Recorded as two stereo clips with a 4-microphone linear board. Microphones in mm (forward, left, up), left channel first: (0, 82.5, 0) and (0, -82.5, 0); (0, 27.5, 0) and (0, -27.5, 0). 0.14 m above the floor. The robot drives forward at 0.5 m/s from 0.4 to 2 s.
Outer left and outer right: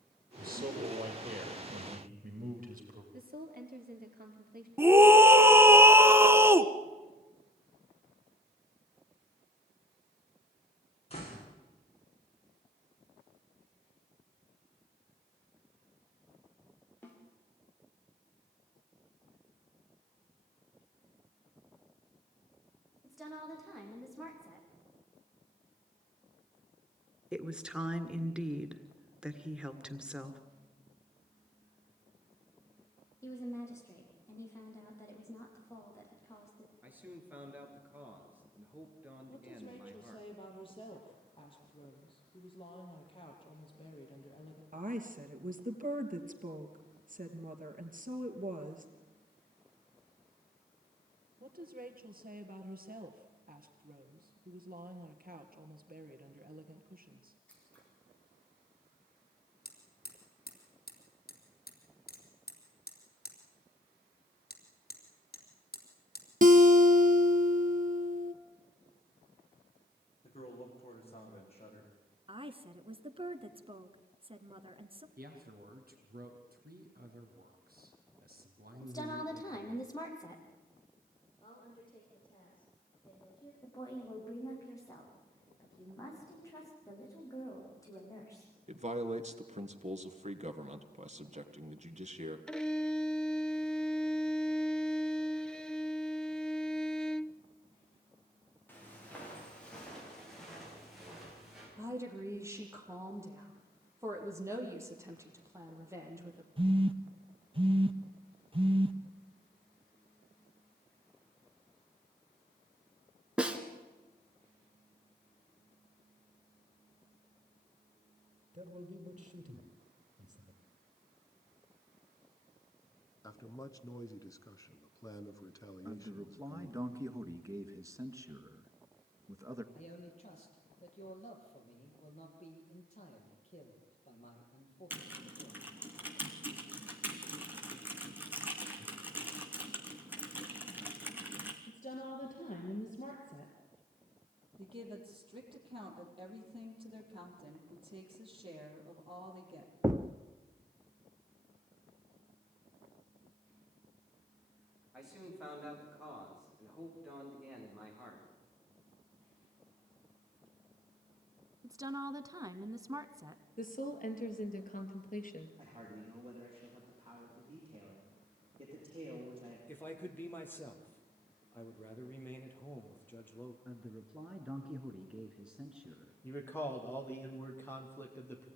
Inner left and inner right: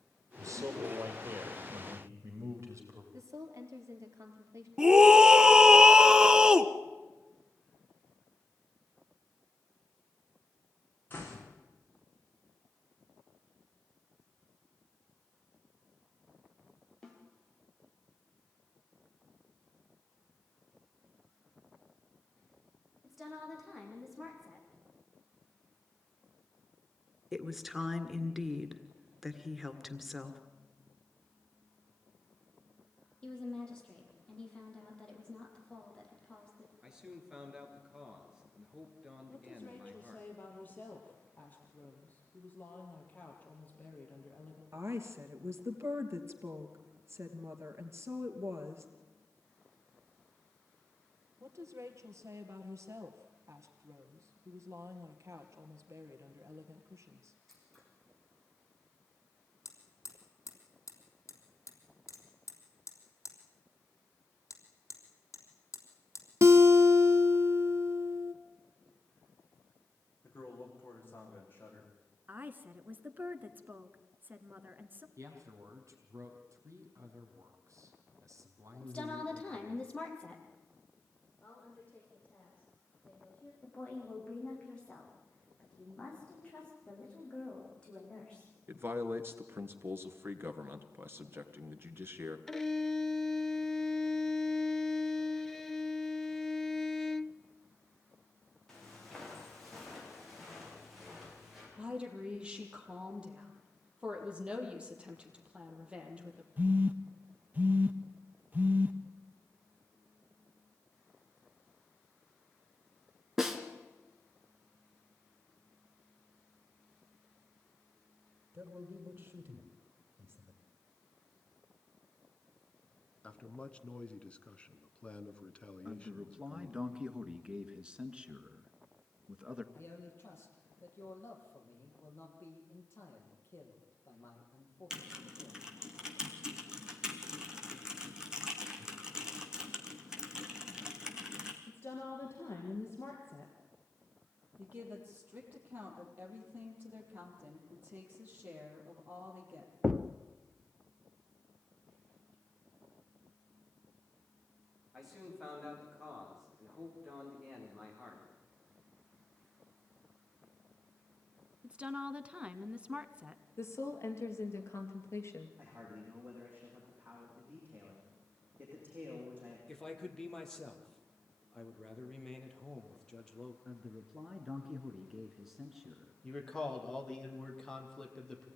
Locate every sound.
0.4 s a man speaking: 60° right (ahead or behind), 5 m; by 3.0 s 55° right (ahead or behind), 5.5 m
3.1 s a woman speaking: 65° right (ahead or behind), 3.5 m
4.8 s a scream: 15° right (ahead or behind), 1.2 m
11.1 s a door slam: 40° left (ahead or behind), 7.5 m
17.0 s a snare drum: 10° left (ahead or behind), 5.5 m
23.0 s a woman speaking: centre (ahead or behind), 8 m
27.3 s a woman speaking: 5° right (ahead or behind), 1.8 m
33.2 s a woman speaking: 15° left (ahead or behind), 5 m
36.8 s a man speaking: 10° right (ahead or behind), 3 m
39.3 s a woman speaking: 30° left (ahead or behind), 3 m
44.7 s a woman speaking: 55° right (ahead or behind), 2.5 m
51.4 s a woman speaking: 60° right (ahead or behind), 2.5 m
57.5 s scissors: 10° left (ahead or behind), 6.5 m
59.6 s hammering: 70° left (ahead or behind), 3.5 m
66.4 s a guitar: 55° right (ahead or behind), 1.3 m
70.2 s a man speaking: 35° left (ahead or behind), 8 m
72.3 s a woman speaking: 35° right (ahead or behind), 1.5 m
75.2 s a man speaking: 65° right (ahead or behind), 4.5 m
78.8 s a woman speaking: 20° left (ahead or behind), 4.5 m
81.4 s a woman speaking: 30° left (ahead or behind), 6.5 m
83.6 s a woman speaking: 20° left (ahead or behind), 9 m
88.7 s a man speaking: 45° right (ahead or behind), 2.0 m
92.5 s a violin: 5° left (ahead or behind), 0.6 m
98.7 s footsteps: 10° left (ahead or behind), 10 m; by 101.7 s centre (ahead or behind), 13.5 m
101.8 s a woman speaking: 15° right (ahead or behind), 4.5 m
106.6 s a phone buzzing: 35° right (ahead or behind), 1.3 m
113.4 s a snare drum: 5° right (ahead or behind), 2 m
118.5 s a man speaking: 45° right (ahead or behind), 3.5 m
123.2 s a man speaking: 20° left (ahead or behind), 1.1 m
125.8 s a man speaking: 20° right (ahead or behind), 1.6 m
129.7 s a man speaking: 45° left (ahead or behind), 5.5 m
134.9 s typing on a keyboard: 10° right (ahead or behind), 2.5 m
141.7 s a woman speaking: 50° left (ahead or behind), 3 m
144.6 s a woman speaking: 30° right (ahead or behind), 5 m
149.8 s a thud: 20° right (ahead or behind), 0.9 m
154.9 s a man speaking: centre (ahead or behind), 10 m
161.6 s a woman speaking: 20° right (ahead or behind), 1.1 m
163.6 s a woman speaking: 55° left (ahead or behind), 3.5 m
165.6 s a man speaking: 35° right (ahead or behind), 8.5 m
169.7 s a man speaking: 10° left (ahead or behind), 3.5 m
173.7 s a man speaking: 5° right (ahead or behind), 1.9 m
176.2 s a man speaking: 15° left (ahead or behind), 4 m